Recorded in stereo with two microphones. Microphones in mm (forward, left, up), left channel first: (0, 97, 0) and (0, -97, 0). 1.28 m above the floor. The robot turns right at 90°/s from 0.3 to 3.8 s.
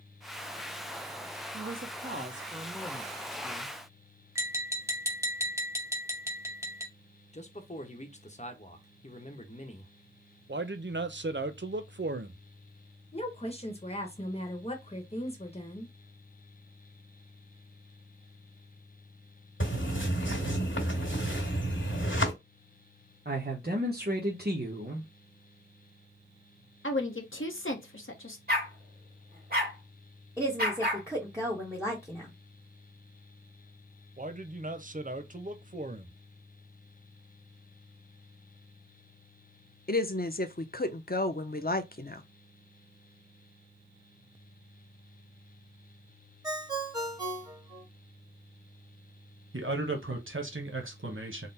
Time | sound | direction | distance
1.5 | a woman speaking | 110° right | 0.9 m
4.3 | tapping | 15° right (ahead or behind) | 0.7 m
7.3 | a man speaking | 35° left (ahead or behind) | 0.9 m
10.5 | a man speaking | 65° right (ahead or behind) | 0.5 m
13.1 | a woman speaking | 30° left (ahead or behind) | 0.9 m
19.6 | a bird | 70° left (ahead or behind) | 1.9 m
23.2 | a man speaking | 50° right (ahead or behind) | 0.8 m
26.8 | a woman speaking | 80° left | 1.0 m
28.5 | a dog barking | 45° right (ahead or behind) | 1.6 m
30.4 | a woman speaking | 10° right (ahead or behind) | 1.1 m
34.2 | a man speaking | 40° right (ahead or behind) | 0.6 m
39.9 | a woman speaking | 50° left (ahead or behind) | 0.6 m
46.4 | a ringtone | 20° right (ahead or behind) | 1.6 m
49.5 | a man speaking | 80° right | 0.9 m